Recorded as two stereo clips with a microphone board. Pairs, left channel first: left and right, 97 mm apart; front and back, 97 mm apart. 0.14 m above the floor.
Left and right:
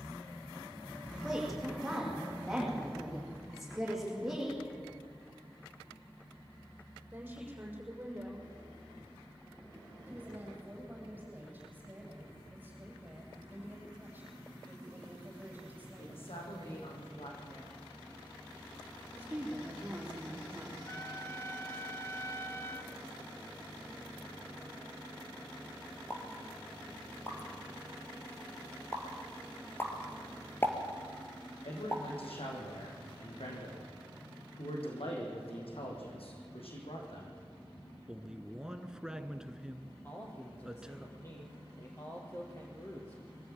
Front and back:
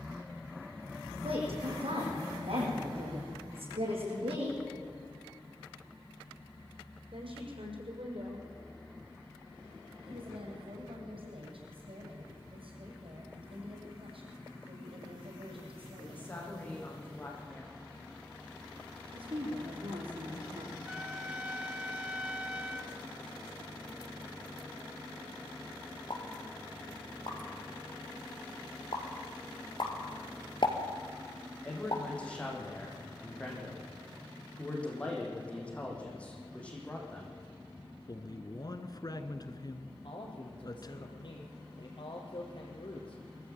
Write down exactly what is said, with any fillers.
Wait, come on, then as good as can be. Then she turned to the window. He was about a full understage of stairway with straight hair and near reflection, with the aversion to slowly softly on the black hair. Between them, once in the Edward went to Challoner and Brenda, who were delighted with the intelligence which he brought them. Only one fragment of him, all a toe. They all killed kangaroos.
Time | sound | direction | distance
1.2 | a woman speaking | straight behind | 8.5 m
7.1 | a woman speaking | 165° right | 6.5 m
10.1 | a woman speaking | 160° right | 6.5 m
16.0 | a woman speaking | 70° left | 8 m
19.1 | a woman speaking | 170° right | 6.5 m
20.9 | a trumpet | 110° left | 1.5 m
26.1 | a pop | 25° left | 1.7 m
31.6 | a man speaking | 75° left | 6 m
38.1 | a man speaking | 10° right | 1.4 m
40.0 | a man speaking | 30° left | 4 m